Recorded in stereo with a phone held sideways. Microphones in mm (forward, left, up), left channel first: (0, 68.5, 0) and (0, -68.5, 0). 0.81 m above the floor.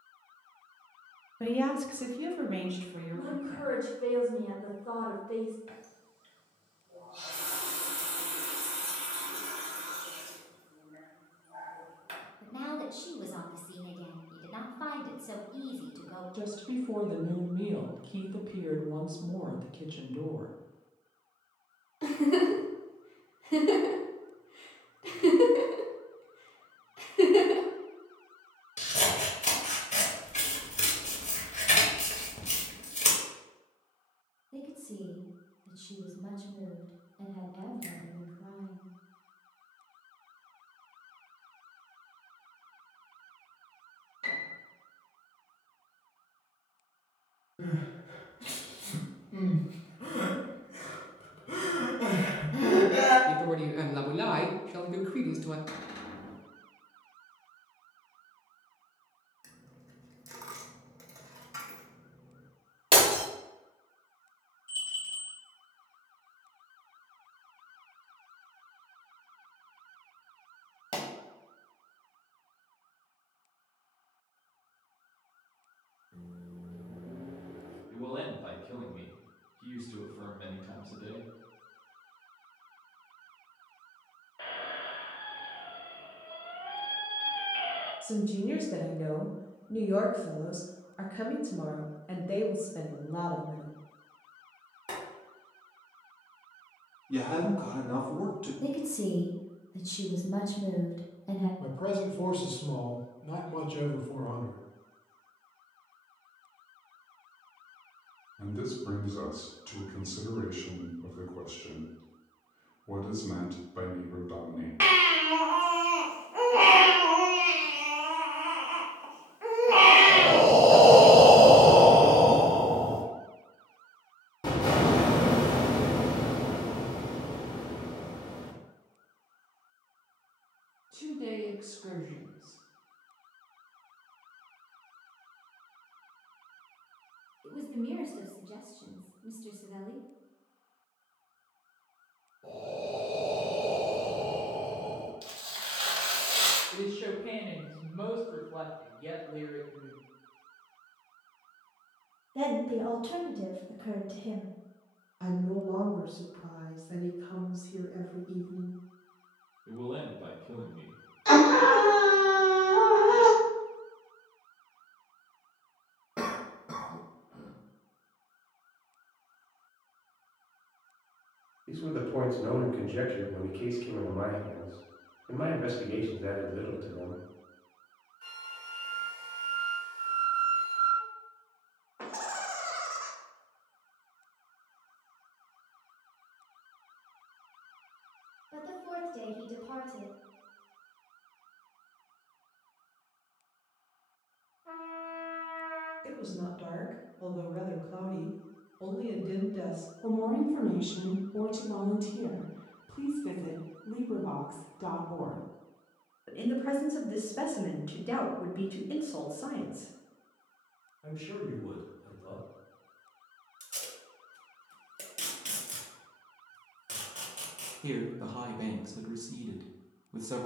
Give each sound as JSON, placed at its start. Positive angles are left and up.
{"t": 1.4, "sound": "a woman speaking", "side_deg": 20, "distance_m": 0.6}
{"t": 3.1, "sound": "a woman speaking", "side_deg": 40, "distance_m": 0.7}
{"t": 5.7, "sound": "a running tap", "side_deg": -45, "distance_m": 1.1}
{"t": 12.4, "sound": "a woman speaking", "side_deg": 25, "distance_m": 0.7}
{"t": 16.3, "sound": "a woman speaking", "side_deg": -30, "distance_m": 0.8}
{"t": 22.0, "sound": "a giggle", "side_deg": 40, "distance_m": 0.7}
{"t": 28.8, "sound": "scissors", "side_deg": 55, "distance_m": 0.7}
{"t": 34.5, "sound": "a woman speaking", "side_deg": 0, "distance_m": 1.0}
{"t": 37.8, "sound": "a finger snap", "side_deg": -45, "distance_m": 0.6}
{"t": 44.2, "sound": "a piano", "side_deg": -45, "distance_m": 1.3}
{"t": 47.6, "sound": "crying", "side_deg": 45, "distance_m": 0.8}
{"t": 53.3, "sound": "a man speaking", "side_deg": 0, "distance_m": 0.6}
{"t": 55.7, "sound": "a cupboard door", "side_deg": 25, "distance_m": 1.9}
{"t": 59.4, "sound": "a dropped coin", "side_deg": -25, "distance_m": 0.6}
{"t": 62.9, "sound": "breaking glass", "side_deg": -40, "distance_m": 0.9}
{"t": 64.7, "sound": "a bell", "side_deg": 10, "distance_m": 1.4}
{"t": 70.9, "sound": "a pop", "side_deg": 35, "distance_m": 1.0}
{"t": 76.1, "sound": "a microwave", "side_deg": -35, "distance_m": 1.1}
{"t": 77.9, "sound": "a man speaking", "side_deg": 10, "distance_m": 1.1}
{"t": 84.4, "sound": "a squeak", "side_deg": 30, "distance_m": 0.8}
{"t": 88.0, "sound": "a woman speaking", "side_deg": 15, "distance_m": 0.5}
{"t": 94.9, "sound": "boiling", "side_deg": -30, "distance_m": 1.4}
{"t": 97.1, "sound": "a man speaking", "side_deg": -10, "distance_m": 1.2}
{"t": 98.6, "sound": "a woman speaking", "side_deg": 20, "distance_m": 0.6}
{"t": 101.6, "sound": "a man speaking", "side_deg": 40, "distance_m": 0.7}
{"t": 108.4, "sound": "a man speaking", "side_deg": 20, "distance_m": 1.5}
{"t": 114.8, "sound": "a baby crying", "side_deg": -15, "distance_m": 0.7}
{"t": 120.1, "sound": "breathing", "side_deg": -20, "distance_m": 0.8}
{"t": 124.4, "sound": "an explosion", "side_deg": 30, "distance_m": 0.6}
{"t": 130.9, "sound": "a woman speaking", "side_deg": -30, "distance_m": 0.5}
{"t": 137.4, "sound": "a woman speaking", "side_deg": -40, "distance_m": 0.8}
{"t": 142.4, "sound": "breathing", "side_deg": 35, "distance_m": 1.8}
{"t": 145.2, "sound": "tearing paper", "side_deg": -40, "distance_m": 0.8}
{"t": 146.7, "sound": "a woman speaking", "side_deg": 5, "distance_m": 1.6}
{"t": 152.3, "sound": "a woman speaking", "side_deg": -40, "distance_m": 0.6}
{"t": 155.2, "sound": "a woman speaking", "side_deg": -25, "distance_m": 1.0}
{"t": 159.7, "sound": "a man speaking", "side_deg": -50, "distance_m": 0.7}
{"t": 161.2, "sound": "a scream", "side_deg": 30, "distance_m": 1.8}
{"t": 166.2, "sound": "a cough", "side_deg": -10, "distance_m": 0.9}
{"t": 171.7, "sound": "a man speaking", "side_deg": -15, "distance_m": 1.9}
{"t": 178.2, "sound": "a flute", "side_deg": 35, "distance_m": 1.5}
{"t": 182.0, "sound": "laughter", "side_deg": -15, "distance_m": 0.6}
{"t": 188.5, "sound": "a woman speaking", "side_deg": -25, "distance_m": 1.3}
{"t": 194.7, "sound": "a trumpet", "side_deg": -10, "distance_m": 1.8}
{"t": 196.0, "sound": "a woman speaking", "side_deg": 0, "distance_m": 1.3}
{"t": 200.0, "sound": "a woman speaking", "side_deg": 40, "distance_m": 0.6}
{"t": 206.3, "sound": "a woman speaking", "side_deg": 15, "distance_m": 0.7}
{"t": 211.0, "sound": "a man speaking", "side_deg": 25, "distance_m": 1.3}
{"t": 213.6, "sound": "tape being pulled", "side_deg": -60, "distance_m": 0.8}
{"t": 217.8, "sound": "a man speaking", "side_deg": -25, "distance_m": 0.6}